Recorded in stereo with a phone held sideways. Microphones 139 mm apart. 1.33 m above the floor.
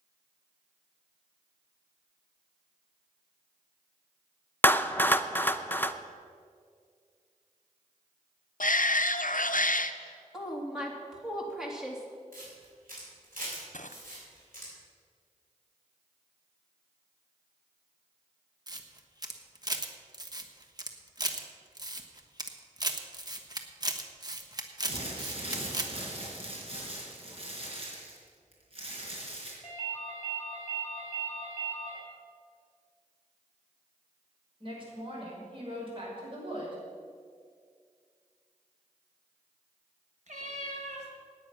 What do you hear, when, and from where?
4.6 s a clap: 15° left (ahead or behind), 0.5 m
8.6 s a shout: 75° left (ahead or behind), 0.5 m
10.3 s a woman speaking: 5° right (ahead or behind), 3 m
12.3 s a camera shutter: 80° right, 6.5 m
13.7 s crushing: 65° left (ahead or behind), 0.8 m
18.7 s a camera shutter: 30° right (ahead or behind), 1.2 m
24.8 s crumpling: 45° right (ahead or behind), 4 m
29.6 s a ringtone: 20° left (ahead or behind), 6 m
34.6 s a woman speaking: 40° right (ahead or behind), 5.5 m
40.3 s a cat meowing: 60° right (ahead or behind), 2.5 m